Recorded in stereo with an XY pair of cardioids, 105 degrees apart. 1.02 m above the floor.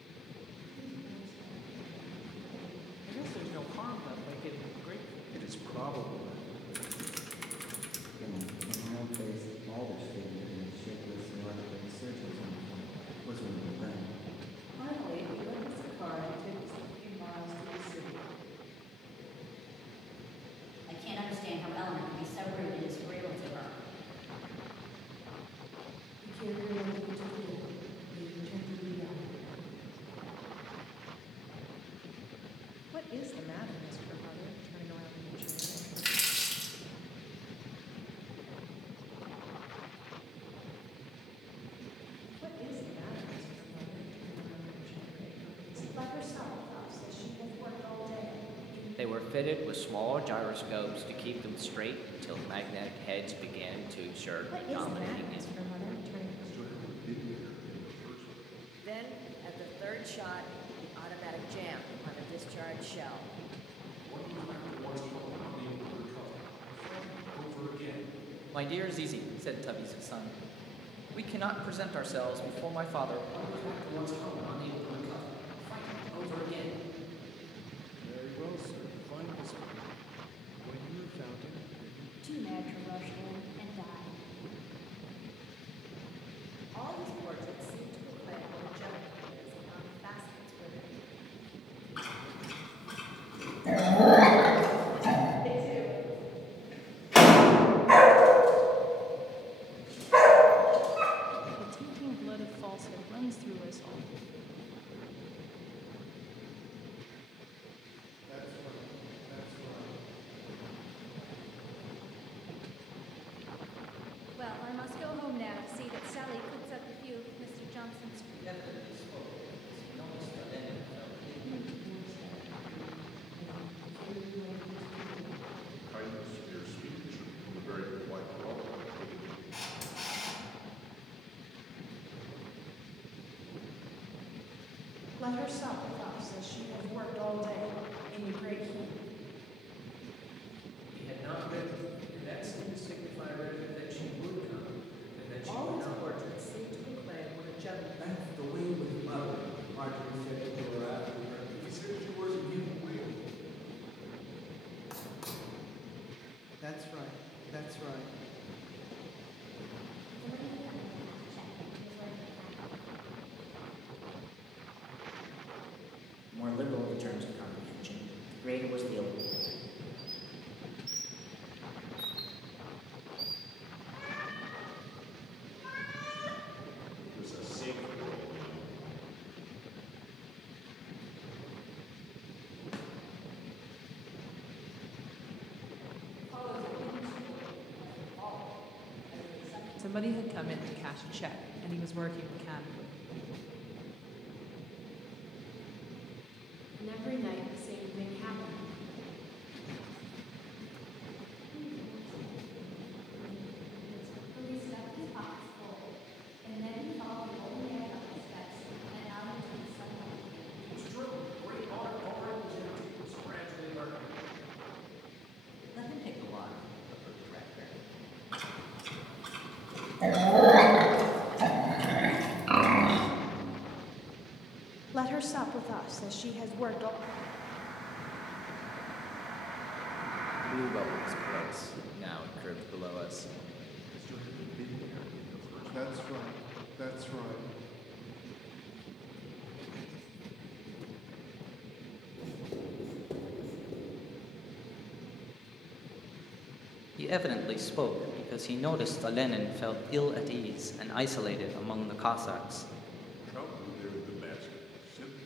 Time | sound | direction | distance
0.7 | a woman speaking | 65° right | 2.5 m
3.1 | a woman speaking | 55° left | 0.6 m
5.3 | a man speaking | 35° right | 0.9 m
6.7 | typing on a keyboard | 15° right | 0.6 m
8.2 | a man speaking | 5° right | 1.1 m
14.8 | a woman speaking | 10° right | 2 m
20.9 | a woman speaking | 5° left | 2 m
26.2 | a woman speaking | 30° right | 2.5 m
32.9 | a woman speaking | 55° left | 0.7 m
35.4 | a splash | 5° right | 1.6 m
42.4 | a woman speaking | 25° right | 1.9 m
45.9 | a woman speaking | 65° right | 1.8 m
49.0 | a man speaking | 70° right | 0.5 m
54.5 | a woman speaking | 20° right | 1.0 m
56.4 | a man speaking | 55° right | 0.9 m
58.8 | a woman speaking | 65° right | 0.6 m
64.1 | a man speaking | 25° right | 2.5 m
68.5 | a man speaking | 65° right | 0.6 m
73.3 | a man speaking | 50° right | 2 m
78.0 | a man speaking | 65° right | 0.6 m
82.2 | a woman speaking | 30° left | 1.1 m
86.7 | a woman speaking | 50° right | 1.3 m
92.0 | chewing | 35° left | 1.9 m
95.5 | a door slam | 10° left | 1.8 m
97.9 | a dog barking | 10° right | 1.8 m
101.6 | a woman speaking | 15° right | 0.5 m
108.3 | a man speaking | 60° right | 2 m
114.4 | a woman speaking | 40° right | 0.8 m
118.3 | a man speaking | 20° left | 1.8 m
121.4 | a woman speaking | 55° right | 1.0 m
123.8 | a woman speaking | 60° right | 2.5 m
125.6 | a man speaking | 25° right | 1.7 m
129.5 | a camera shutter | 20° left | 2 m
135.2 | a woman speaking | 30° right | 1.7 m
140.9 | a man speaking | 50° right | 2 m
145.5 | a woman speaking | 10° right | 1.9 m
148.0 | a man speaking | 20° right | 2 m
151.6 | a man speaking | 25° left | 2.5 m
154.9 | writing | straight ahead | 1.4 m
156.6 | a man speaking | 15° left | 0.7 m
160.2 | a woman speaking | 70° right | 0.9 m
166.3 | a man speaking | 10° right | 1.7 m
169.2 | a bird | 60° right | 2.5 m
173.9 | a cat meowing | 20° left | 1.9 m
177.0 | a man speaking | 15° left | 1.7 m
182.7 | a snare drum | 30° left | 0.8 m
186.2 | a woman speaking | 55° right | 2 m
189.8 | a woman speaking | 20° right | 0.7 m
196.8 | a woman speaking | 15° left | 1.6 m
201.5 | a woman speaking | 20° right | 1.3 m
204.3 | a woman speaking | 60° right | 2.5 m
210.6 | a man speaking | 35° right | 1.9 m
215.7 | a man speaking | 55° left | 1.2 m
218.3 | chewing | 45° right | 0.9 m
224.9 | a woman speaking | 30° left | 0.6 m
227.0 | a bird | 60° right | 1.0 m
230.4 | a man speaking | straight ahead | 0.7 m
233.9 | a man speaking | 65° right | 1.1 m
235.7 | a man speaking | straight ahead | 1.2 m
242.2 | writing | 15° left | 2.0 m
247.0 | a man speaking | 20° left | 0.5 m
253.3 | a man speaking | 10° left | 1.1 m